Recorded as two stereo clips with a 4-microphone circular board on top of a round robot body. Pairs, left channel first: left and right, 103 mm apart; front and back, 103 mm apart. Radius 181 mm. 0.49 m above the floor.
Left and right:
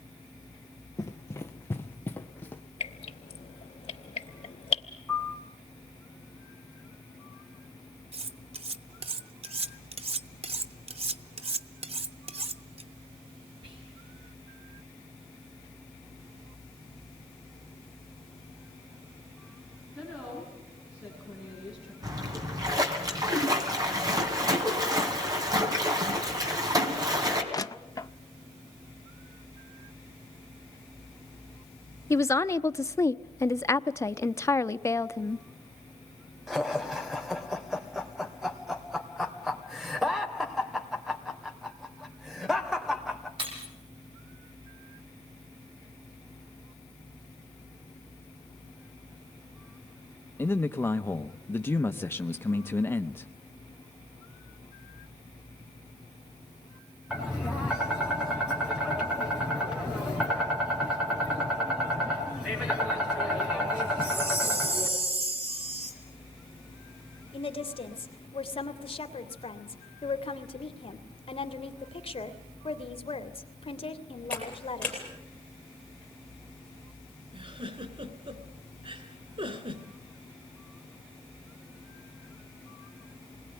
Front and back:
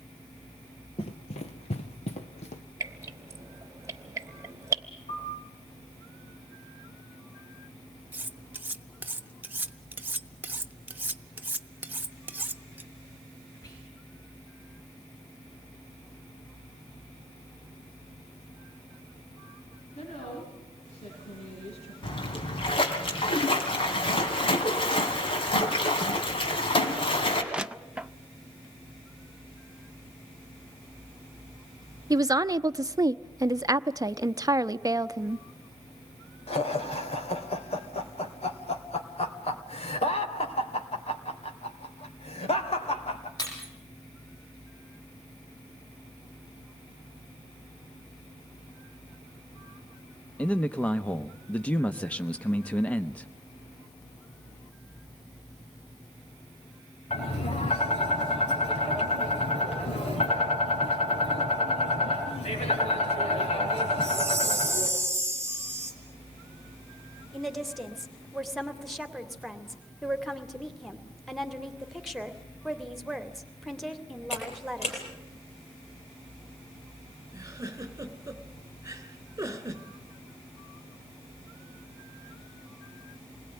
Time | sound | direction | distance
1.0 | running footsteps | 30° left | 0.6 m
2.8 | dripping | 120° left | 0.7 m
5.1 | a piano | straight ahead | 8 m
8.1 | cutlery clinking | 105° right | 1.1 m
13.6 | whispering | 55° right | 3 m
19.9 | a woman speaking | 10° right | 6.5 m
22.0 | a splash | 35° right | 3 m
27.5 | crushing | 105° left | 0.8 m
32.1 | a woman speaking | 140° left | 0.9 m
36.5 | laughter | 5° right | 3 m
43.4 | breaking glass | 55° right | 7 m
50.4 | a man speaking | 60° left | 1.2 m
57.1 | tapping | 10° right | 7 m
64.0 | a chime | 110° right | 5 m
67.3 | a woman speaking | 90° left | 2.5 m
74.3 | a camera shutter | 10° left | 8.5 m
77.3 | a giggle | 120° right | 3.5 m